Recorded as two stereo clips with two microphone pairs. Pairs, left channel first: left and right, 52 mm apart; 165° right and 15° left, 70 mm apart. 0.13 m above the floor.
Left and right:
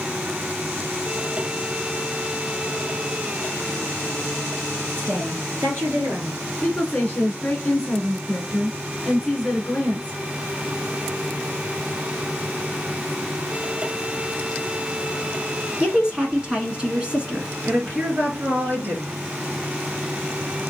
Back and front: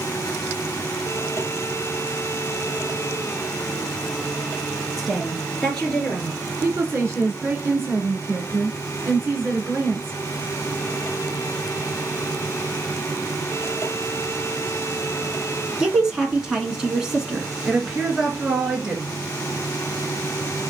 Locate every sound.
5.0 s a woman speaking: 75° right, 1.9 m; by 6.5 s 90° right, 2.5 m
6.6 s a woman speaking: 35° left, 1.8 m
15.8 s a woman speaking: 50° right, 1.1 m
17.6 s a woman speaking: 60° right, 2 m